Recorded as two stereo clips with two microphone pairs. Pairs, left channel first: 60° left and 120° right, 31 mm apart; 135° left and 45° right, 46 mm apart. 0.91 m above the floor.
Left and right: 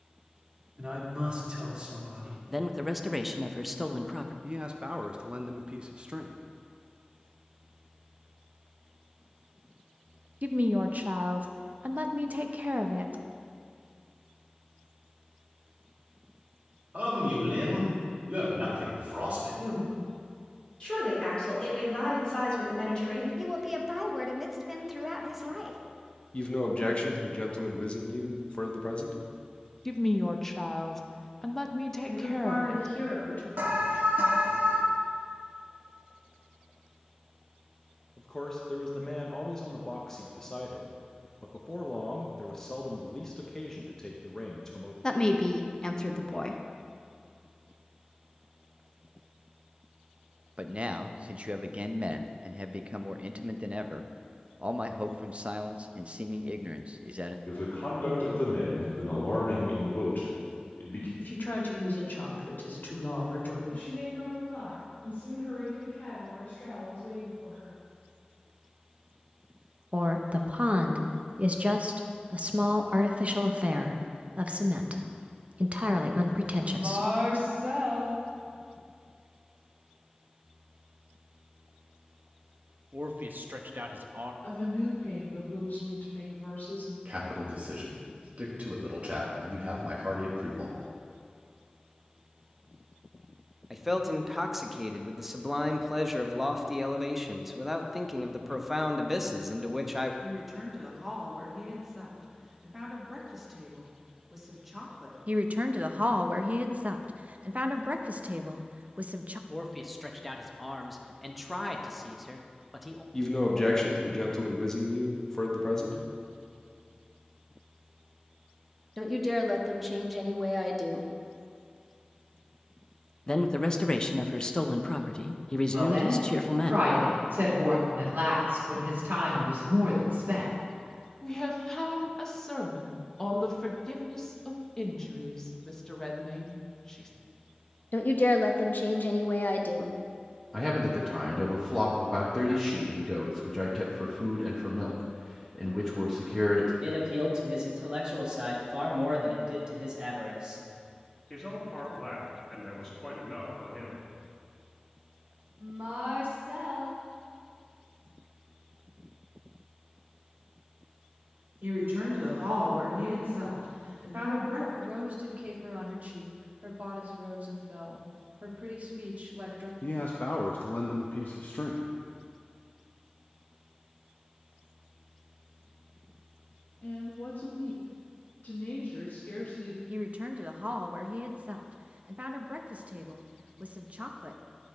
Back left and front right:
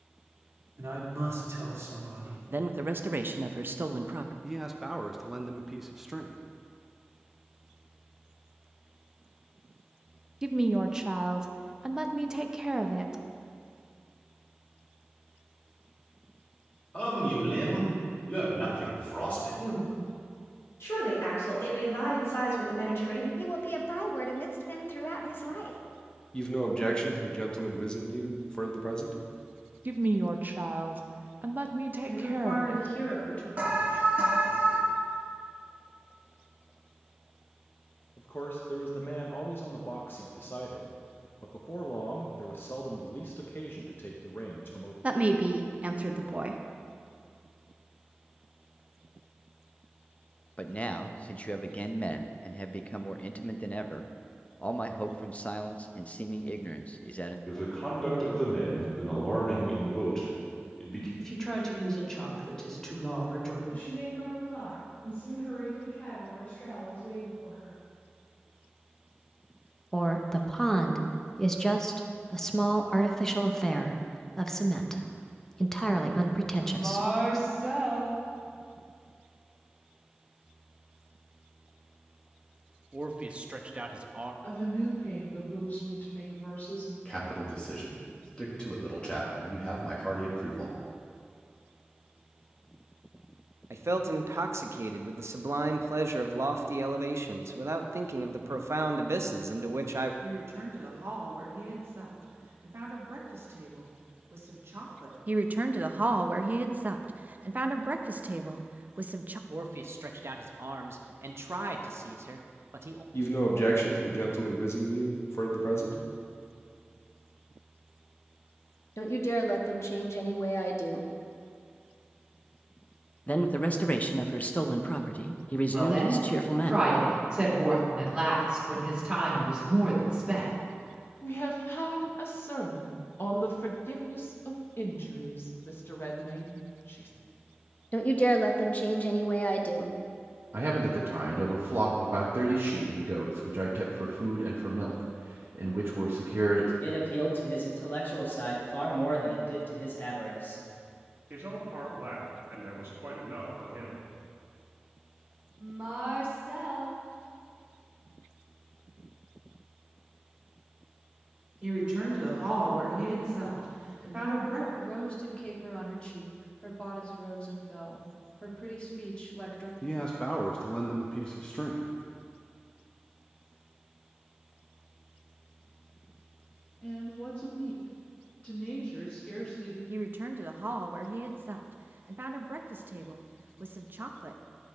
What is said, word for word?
and I must tell somebody. Then, with the restoration of her stolen property, he has powers to lend them a piece of string. Give me your child, and let me take care of it. Um, you limb, you have nothing frosted. Hmm. Surely, Axel, if we vie in size with the Mediterranean, you will be a byword amidst men throughout his life. You've no objection to a gentleman visiting you for the present? Give me your child, and let me take we care of it. Here at Bertrand. Of course, there was the man always on the box seat beside her, but before long, there was seldom the least occasion to take the reins from over. That may be, answered the boy. But now, since you have again met, and have become more intimate than ever, all my hope from silence and seeming ignorance is at an... If the conduct of the men had been alarmingly morose, it became... If you try to use a chart that is too long or too... She may go to the dock, and soon her radiant cabin or straddle is waiting for her. Or the pond is just a small artificial affair of cement, entirely unpretentious. Marcel! Orpheus stretched out his arm. I've a new pain that moves me to make verses. Capital decision. Stick to it, little chap, and you have my hearty approval. I felt intoxicated with the sublime pleasure of lofty elevations, without thinking of the profound abysses into which I... He returned to the hall where he had supped, and found a breakfast table with some chocolate. He returned to the hall where he had supped, and found a breakfast table with some chocolate. Orpheus stretched out his arms and tried to seize her, but he... You've no objection to a gentleman visiting you for the present? Don't you dare let them change any way I do. Then, with the restoration of her stolen property, he resumed well, then, his cheerful manner. Friday set forth at last when his time was more than spent. We have had a sermon on the forgiveness of injuries, Mister Redmain, she said. Don't you dare let them change any way I do. I haven't at the time, but I have a flock of about thirty sheep and goats, which I kept for food and for milk, and which were secured... It appealed to his intellectual side far more than it did to his avarice. His own heart laughed, and that was quite enough for him. Marcel! He returned to the hall where he had supped, and found a breakfast. The rose did caper on her cheek, her bodice rose and fell, her pretty speech like drunk... He has powers to lend them a piece of string. And what's a week? To nature, scarcely... He returned to the hall where he had supped, and found a breakfast table with some chocolate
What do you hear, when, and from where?
0.8 s a man speaking: 65° right, 1.7 m
2.5 s a man speaking: 40° right, 0.5 m
4.4 s a man speaking: 125° right, 0.5 m
10.4 s a woman speaking: 120° right, 0.6 m
16.9 s a man speaking: 165° right, 3 m
20.8 s a woman speaking: 120° left, 3.5 m
23.4 s a woman speaking: 160° left, 1.1 m
26.3 s a man speaking: 75° left, 0.9 m
29.9 s a woman speaking: 20° right, 0.6 m
32.1 s a woman speaking: 80° left, 2.5 m
33.6 s an alarm: 105° right, 1.1 m
38.2 s a man speaking: 130° left, 0.7 m
45.0 s a woman speaking: straight ahead, 0.7 m
50.6 s a man speaking: 170° right, 0.5 m
57.5 s a man speaking: 55° left, 1.8 m
61.2 s a woman speaking: 55° left, 2 m
63.7 s a woman speaking: 85° left, 3 m
69.9 s a woman speaking: 150° right, 0.7 m
76.6 s a woman speaking: 145° right, 3 m
82.9 s a man speaking: 110° right, 0.8 m
84.4 s a woman speaking: 90° left, 3 m
87.0 s a man speaking: 160° right, 1.4 m
93.7 s a man speaking: 40° right, 0.7 m
100.2 s a woman speaking: 40° right, 1.6 m
105.3 s a woman speaking: 95° right, 0.5 m
109.5 s a man speaking: 35° right, 0.8 m
113.1 s a man speaking: 135° left, 1.1 m
119.0 s a woman speaking: 150° left, 1.1 m
123.3 s a man speaking: 110° left, 0.6 m
125.7 s a woman speaking: 130° right, 2.5 m
131.2 s a woman speaking: 130° left, 1.2 m
137.9 s a woman speaking: 80° left, 0.8 m
140.5 s a man speaking: 35° right, 1.1 m
146.8 s a man speaking: straight behind, 2.0 m
151.3 s a man speaking: 15° right, 1.6 m
155.6 s a woman speaking: 105° right, 2 m
161.6 s a woman speaking: 120° right, 2.5 m
164.8 s a woman speaking: 160° right, 1.6 m
169.8 s a man speaking: 70° left, 0.6 m
176.8 s a woman speaking: 75° left, 1.2 m
179.9 s a woman speaking: 85° right, 0.6 m